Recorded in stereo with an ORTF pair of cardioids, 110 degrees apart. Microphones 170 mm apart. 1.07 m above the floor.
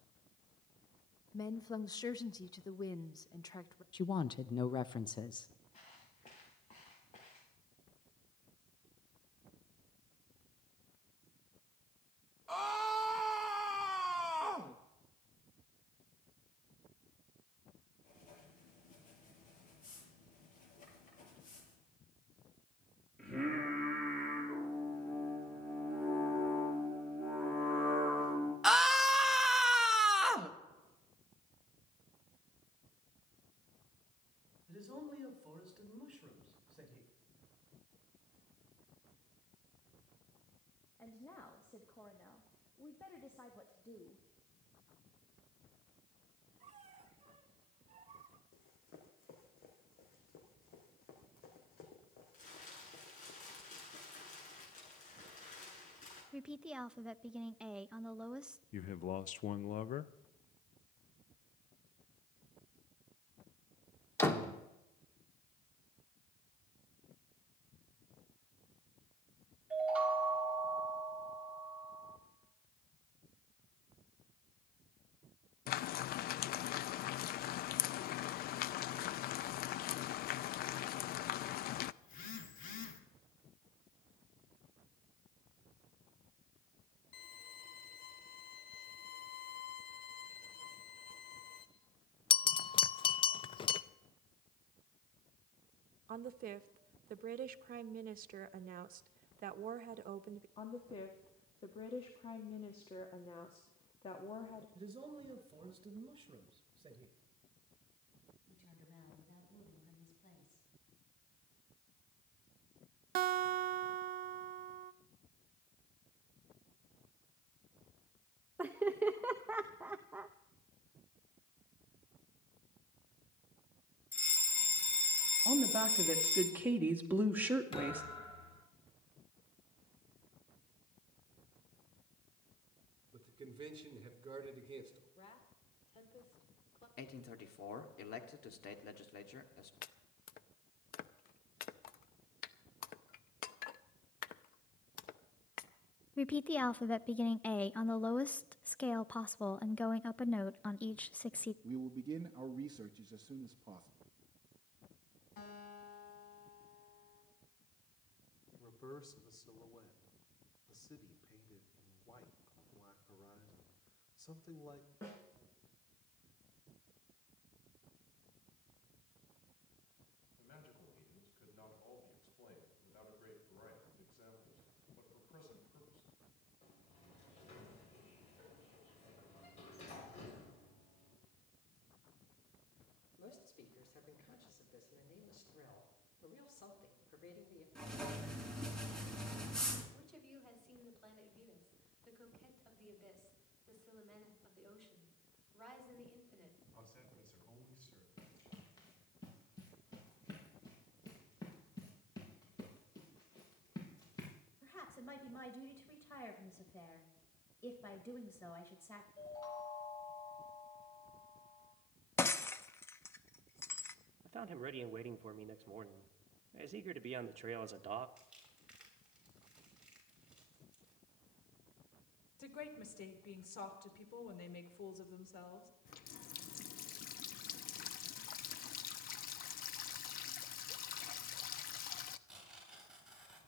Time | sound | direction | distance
1.3 | a woman speaking | 25° left | 0.9 m
3.9 | a woman speaking | 30° left | 0.6 m
5.7 | footsteps | 45° left | 7.5 m
12.5 | a scream | straight ahead | 1.2 m
18.0 | writing | 50° left | 8.5 m
23.2 | singing | 5° left | 8 m
28.6 | a scream | straight ahead | 1.1 m
34.7 | a man speaking | 5° right | 9.5 m
41.0 | a woman speaking | 15° left | 2 m
46.6 | a squeak | 40° right | 2 m
48.5 | running footsteps | 65° left | 4 m
52.3 | crumpling | 50° left | 8.5 m
56.3 | a woman speaking | 5° right | 0.6 m
58.7 | a man speaking | 50° left | 0.6 m
64.2 | a door slam | 15° left | 2 m
69.7 | a chime | 10° right | 3.5 m
75.7 | frying | 60° left | 0.5 m
82.0 | a phone buzzing | 55° left | 2 m
87.1 | a violin | 50° left | 1.4 m
92.3 | a bell | 30° left | 0.5 m
96.1 | a woman speaking | 60° right | 1.0 m
100.6 | a woman speaking | 35° left | 1.7 m
104.8 | a man speaking | 30° right | 4 m
108.5 | a woman speaking | 45° left | 9.5 m
113.2 | a guitar | 60° right | 0.5 m
118.6 | laughter | 10° right | 0.7 m
124.1 | a fire alarm | 10° left | 6.5 m
125.5 | a woman speaking | 10° right | 2.5 m
127.7 | a thud | 30° left | 5 m
133.1 | a man speaking | 30° right | 4 m
135.2 | a woman speaking | 35° left | 3 m
137.0 | a man speaking | 65° left | 2.5 m
139.8 | chopping | 60° left | 0.7 m
146.2 | a woman speaking | 10° left | 0.5 m
151.6 | a man speaking | 25° right | 0.9 m
155.4 | a guitar | 65° left | 9.5 m
158.6 | a man speaking | 20° left | 2.5 m
165.0 | a snare drum | 15° left | 10 m
170.4 | a man speaking | 60° left | 8 m
176.6 | a sliding door | 40° left | 6.5 m
183.2 | a man speaking | 65° left | 3.5 m
187.8 | writing | 5° left | 6 m
189.9 | a woman speaking | 5° left | 7.5 m
196.7 | a man speaking | 10° left | 8 m
198.2 | running footsteps | 20° left | 6 m
204.6 | a woman speaking | 15° left | 4 m
209.2 | a chime | 20° left | 1.7 m
212.2 | breaking glass | 15° left | 0.8 m
214.2 | a man speaking | 40° right | 1.1 m
218.2 | crumpling | 5° right | 6.5 m
222.4 | a woman speaking | 70° left | 3.5 m
225.8 | a running tap | 60° left | 0.8 m
232.3 | tearing paper | 5° right | 8 m